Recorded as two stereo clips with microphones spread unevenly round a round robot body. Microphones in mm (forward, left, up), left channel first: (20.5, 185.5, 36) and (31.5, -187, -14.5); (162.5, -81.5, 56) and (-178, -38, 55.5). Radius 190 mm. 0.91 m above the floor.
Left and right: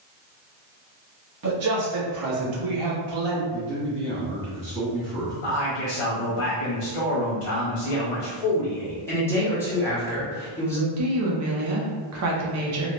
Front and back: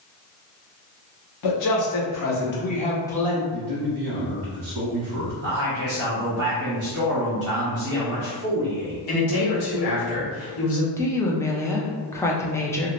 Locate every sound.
1.4 s a man speaking: 35° right, 1.4 m; by 3.4 s 100° right, 1.2 m
3.5 s a man speaking: 170° right, 1.2 m
5.4 s a man speaking: 115° left, 1.2 m
9.1 s a man speaking: 5° left, 1.8 m
11.0 s a woman speaking: 85° right, 0.9 m